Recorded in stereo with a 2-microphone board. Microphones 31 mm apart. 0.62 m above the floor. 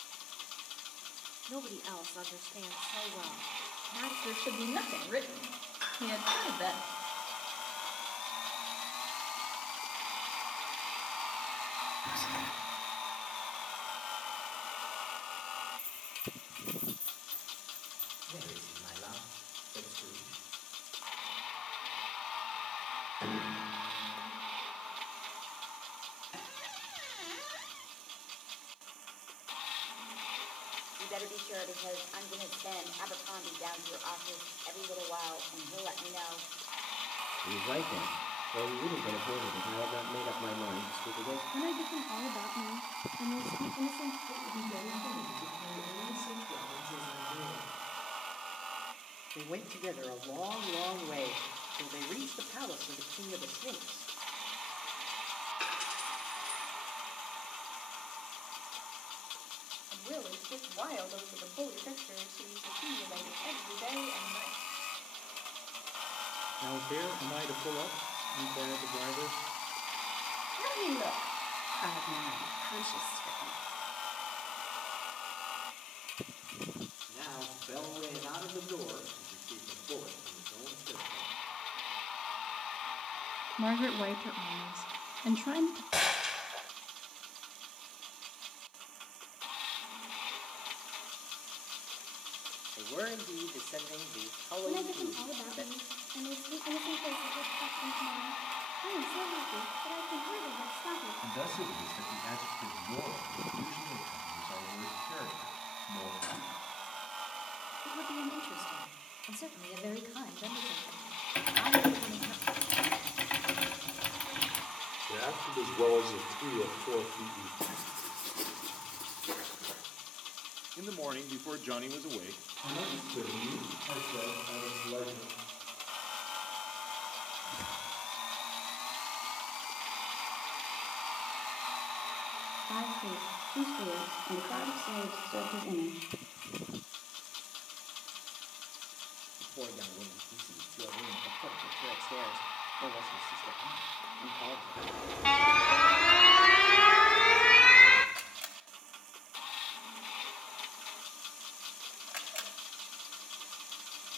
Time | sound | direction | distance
1.5 | a woman speaking | 25° right (ahead or behind) | 1.0 m
4.2 | a woman speaking | 50° right (ahead or behind) | 2 m
5.8 | dishes clattering | 75° right (ahead or behind) | 9 m
12.1 | whispering | 35° left (ahead or behind) | 0.8 m
15.8 | keys jangling | 75° right (ahead or behind) | 6 m
18.3 | a man speaking | 65° right (ahead or behind) | 4 m
23.2 | a piano | 60° right (ahead or behind) | 6 m
26.3 | a squeak | 15° left (ahead or behind) | 0.6 m
31.0 | a woman speaking | 50° right (ahead or behind) | 1.5 m
37.4 | a man speaking | 50° left (ahead or behind) | 2.0 m
41.5 | a woman speaking | 10° right (ahead or behind) | 0.6 m
44.3 | a woman speaking | 75° right (ahead or behind) | 5.5 m
49.4 | a man speaking | 35° right (ahead or behind) | 1.3 m
55.6 | a dropped coin | 30° right (ahead or behind) | 5.5 m
59.9 | a woman speaking | 20° right (ahead or behind) | 1.1 m
66.6 | a man speaking | 10° right (ahead or behind) | 0.8 m
70.6 | a woman speaking | 50° left (ahead or behind) | 0.9 m
77.1 | a man speaking | 15° right (ahead or behind) | 6 m
83.6 | a woman speaking | 30° right (ahead or behind) | 0.6 m
85.9 | a gunshot | 20° right (ahead or behind) | 0.8 m
92.8 | a man speaking | 10° left (ahead or behind) | 0.7 m
94.7 | a woman speaking | centre (ahead or behind) | 1.6 m
101.2 | a man speaking | 35° left (ahead or behind) | 1.4 m
106.2 | a gunshot | 45° left (ahead or behind) | 0.8 m
107.8 | a woman speaking | 5° right (ahead or behind) | 1.8 m
111.3 | typing on a keyboard | 45° left (ahead or behind) | 1.0 m
115.1 | a man speaking | 50° right (ahead or behind) | 1.6 m
117.6 | writing | 25° right (ahead or behind) | 5 m
120.8 | a man speaking | 25° right (ahead or behind) | 0.6 m
122.6 | a man speaking | 40° right (ahead or behind) | 7 m
127.5 | tearing paper | 15° right (ahead or behind) | 1.4 m
132.7 | a woman speaking | 50° right (ahead or behind) | 1.2 m
139.4 | a man speaking | 10° right (ahead or behind) | 1.0 m
144.8 | an alarm | 30° left (ahead or behind) | 1.1 m
148.2 | a camera shutter | 70° right (ahead or behind) | 1.9 m